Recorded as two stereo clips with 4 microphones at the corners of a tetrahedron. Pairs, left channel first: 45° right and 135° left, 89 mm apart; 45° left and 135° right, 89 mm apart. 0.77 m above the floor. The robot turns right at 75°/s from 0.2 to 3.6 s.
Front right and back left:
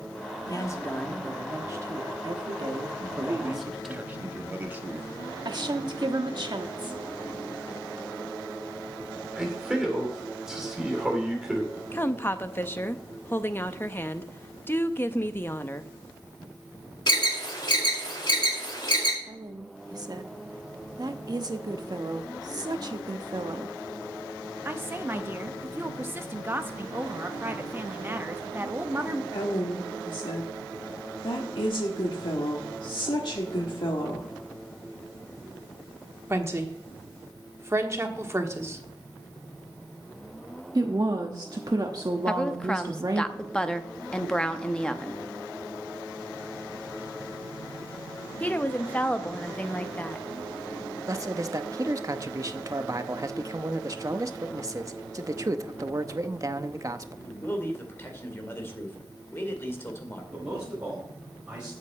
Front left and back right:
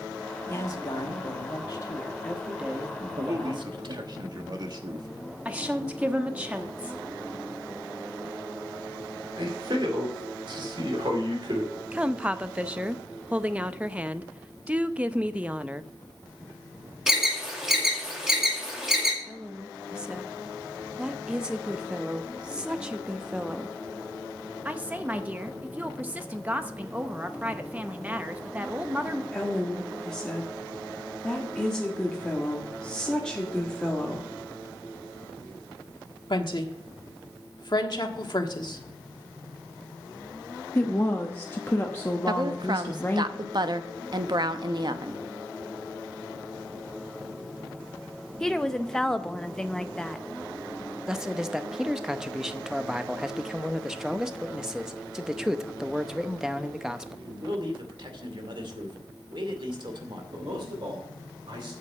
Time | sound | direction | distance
0.5 | a man speaking | 15° right | 1.3 m
3.0 | a man speaking | 155° left | 1.4 m
5.5 | a woman speaking | 155° left | 1.1 m
9.4 | a man speaking | 145° right | 3 m
11.9 | a woman speaking | 75° right | 0.5 m
17.1 | an alarm | 50° right | 2 m
19.2 | a woman speaking | 150° left | 0.8 m
24.6 | a woman speaking | 170° left | 0.8 m
29.3 | a woman speaking | 35° right | 1.4 m
36.3 | a woman speaking | 75° left | 1.3 m
40.8 | a woman speaking | 105° left | 0.9 m
42.3 | a woman speaking | 125° right | 0.8 m
48.4 | a woman speaking | 25° right | 0.6 m
51.1 | a man speaking | 145° left | 0.7 m
57.2 | a man speaking | 110° right | 2 m
60.3 | a man speaking | 150° right | 3.5 m